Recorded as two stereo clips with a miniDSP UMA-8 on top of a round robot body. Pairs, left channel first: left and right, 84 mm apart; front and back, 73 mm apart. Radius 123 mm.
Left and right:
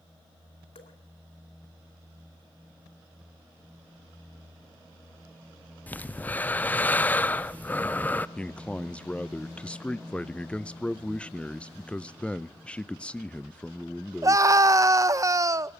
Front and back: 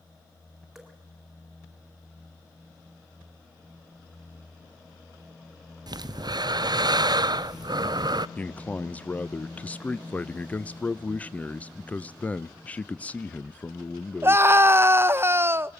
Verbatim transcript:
He inclines rather to street fighting against revolutionaries because then she could see him from the window. Ah!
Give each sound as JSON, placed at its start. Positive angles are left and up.
{"t": 0.8, "sound": "dripping", "azimuth_deg": 95, "distance_m": 2.5}
{"t": 5.9, "sound": "breathing", "azimuth_deg": 160, "distance_m": 0.6}
{"t": 8.4, "sound": "a man speaking", "azimuth_deg": 35, "distance_m": 0.7}
{"t": 14.2, "sound": "a scream", "azimuth_deg": -130, "distance_m": 0.8}